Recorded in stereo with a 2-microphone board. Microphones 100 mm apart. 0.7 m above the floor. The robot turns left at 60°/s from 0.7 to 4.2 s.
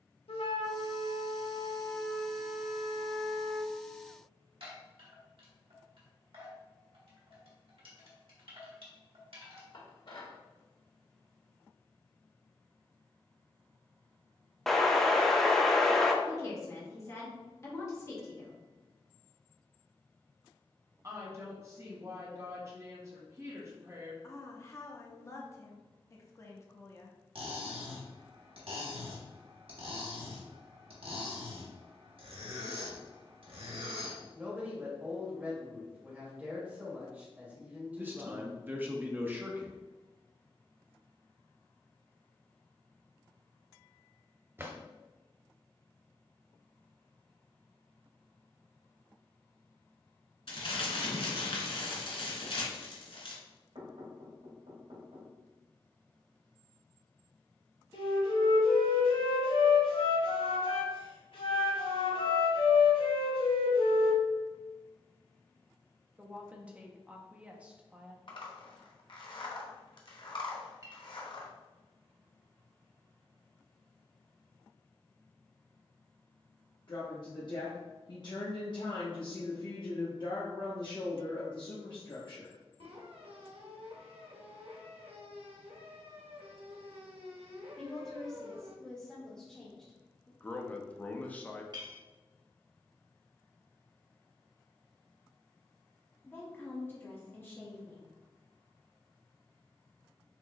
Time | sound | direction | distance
0.3 | a flute | 105° left | 0.6 m
4.6 | a chime | 65° right (ahead or behind) | 1.3 m
9.7 | dishes clattering | 60° left (ahead or behind) | 1.5 m
14.7 | an explosion | centre (ahead or behind) | 0.5 m
16.2 | a woman speaking | 30° left (ahead or behind) | 1.2 m
21.0 | a woman speaking | 35° right (ahead or behind) | 1.2 m
24.2 | a woman speaking | 30° left (ahead or behind) | 0.8 m
27.4 | cutlery clinking | 65° right (ahead or behind) | 1.2 m
34.4 | a man speaking | 15° right (ahead or behind) | 1.4 m
38.0 | a man speaking | 20° right (ahead or behind) | 0.6 m
44.6 | a drawer | 25° right (ahead or behind) | 0.6 m
50.5 | crumpling | 65° left (ahead or behind) | 1.4 m
53.8 | knocking | 80° right | 1.8 m
57.9 | a flute | 65° left (ahead or behind) | 1.2 m
66.2 | a woman speaking | 10° right (ahead or behind) | 0.5 m
68.3 | a zipper | 55° left (ahead or behind) | 0.8 m
70.8 | a clink | 35° right (ahead or behind) | 0.8 m
76.9 | a woman speaking | 50° left (ahead or behind) | 0.9 m
82.8 | a squeak | 75° right (ahead or behind) | 0.8 m
87.8 | a woman speaking | 5° left (ahead or behind) | 1.2 m
90.4 | a man speaking | 15° left (ahead or behind) | 0.6 m
91.7 | a clink | 45° right (ahead or behind) | 1.2 m
96.2 | a woman speaking | 20° left (ahead or behind) | 1.1 m